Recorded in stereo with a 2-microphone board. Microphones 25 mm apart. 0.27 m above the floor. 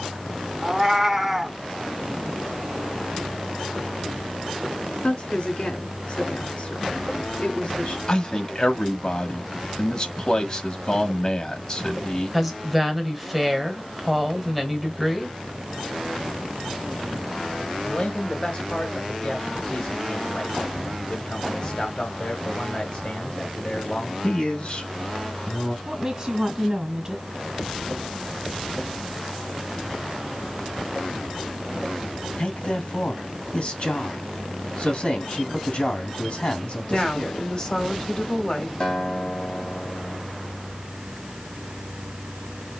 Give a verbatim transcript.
That's because, again, said the officer, it was the... I think everybody in this place has gone mad, said he. Has Vanity Fair hauled in any degree? I think the best part of the theatrical season is like good company stuff out there for one night stands after their long. He is. What makes you want to know, Midget? Take that for this jar. So saying, she put the jar into his hands and disappeared. Now, in the solitude of a life.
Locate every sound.
0.6 s a cat meowing: 20° right (ahead or behind), 0.9 m
5.0 s a woman speaking: 50° left (ahead or behind), 3 m
8.1 s a man speaking: 30° left (ahead or behind), 1.3 m
12.3 s a woman speaking: 5° right (ahead or behind), 1.3 m
17.8 s a man speaking: 30° left (ahead or behind), 1.2 m
24.2 s a man speaking: 40° left (ahead or behind), 2 m
25.9 s a woman speaking: 30° right (ahead or behind), 2 m
32.4 s a man speaking: 45° left (ahead or behind), 2.5 m
36.9 s a woman speaking: 25° left (ahead or behind), 1.6 m
38.8 s a guitar: 35° left (ahead or behind), 2.5 m